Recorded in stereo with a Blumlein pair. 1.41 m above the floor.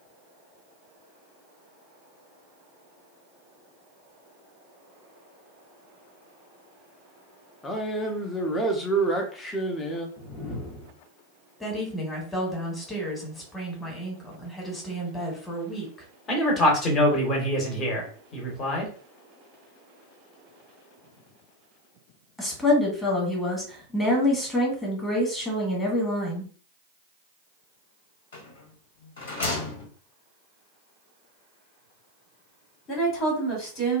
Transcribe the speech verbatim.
I am the resurrection and... That evening I fell downstairs and sprained my ankle and had to stay in bed for a week. I never talks to nobody when he isn't here, he replied. A splendid fellow he was, manly strength and grace showing in every line. Then I told him of Stim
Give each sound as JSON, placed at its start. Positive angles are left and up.
{"t": 7.6, "sound": "a man speaking", "azimuth_deg": 15, "distance_m": 0.7}
{"t": 10.2, "sound": "a whoosh", "azimuth_deg": 15, "distance_m": 0.8}
{"t": 11.6, "sound": "a woman speaking", "azimuth_deg": 10, "distance_m": 1.3}
{"t": 16.3, "sound": "a man speaking", "azimuth_deg": 30, "distance_m": 1.1}
{"t": 22.4, "sound": "a woman speaking", "azimuth_deg": 15, "distance_m": 1.4}
{"t": 28.3, "sound": "a rattle", "azimuth_deg": 60, "distance_m": 1.2}
{"t": 32.9, "sound": "a woman speaking", "azimuth_deg": 30, "distance_m": 1.2}